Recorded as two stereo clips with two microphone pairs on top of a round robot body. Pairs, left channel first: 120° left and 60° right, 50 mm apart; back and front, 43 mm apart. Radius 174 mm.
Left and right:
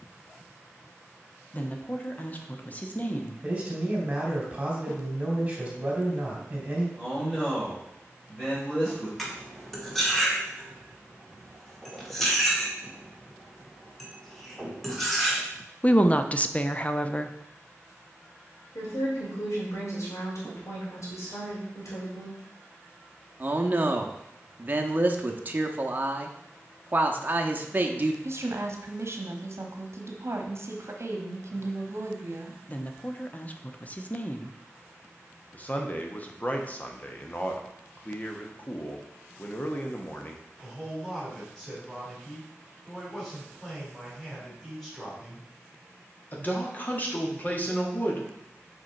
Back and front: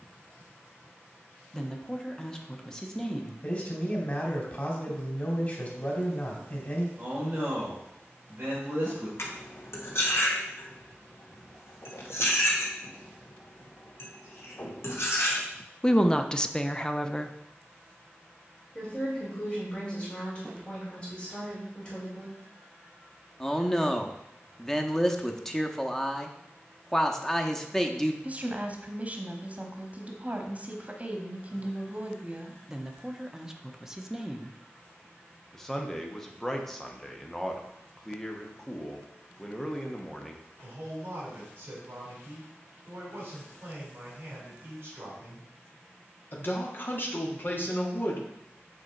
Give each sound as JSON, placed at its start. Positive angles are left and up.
{"t": 1.5, "sound": "a woman speaking", "azimuth_deg": 115, "distance_m": 1.3}
{"t": 3.4, "sound": "a man speaking", "azimuth_deg": -125, "distance_m": 2.5}
{"t": 7.0, "sound": "a man speaking", "azimuth_deg": 55, "distance_m": 3.5}
{"t": 9.2, "sound": "cutlery clinking", "azimuth_deg": -155, "distance_m": 1.6}
{"t": 15.8, "sound": "a woman speaking", "azimuth_deg": 130, "distance_m": 0.7}
{"t": 18.8, "sound": "a woman speaking", "azimuth_deg": 115, "distance_m": 3.0}
{"t": 23.4, "sound": "a man speaking", "azimuth_deg": -100, "distance_m": 1.0}
{"t": 28.2, "sound": "a woman speaking", "azimuth_deg": -50, "distance_m": 1.1}
{"t": 32.7, "sound": "a woman speaking", "azimuth_deg": 75, "distance_m": 1.0}
{"t": 35.5, "sound": "a man speaking", "azimuth_deg": 105, "distance_m": 1.2}
{"t": 40.6, "sound": "a man speaking", "azimuth_deg": 40, "distance_m": 4.0}
{"t": 46.3, "sound": "a man speaking", "azimuth_deg": 165, "distance_m": 1.7}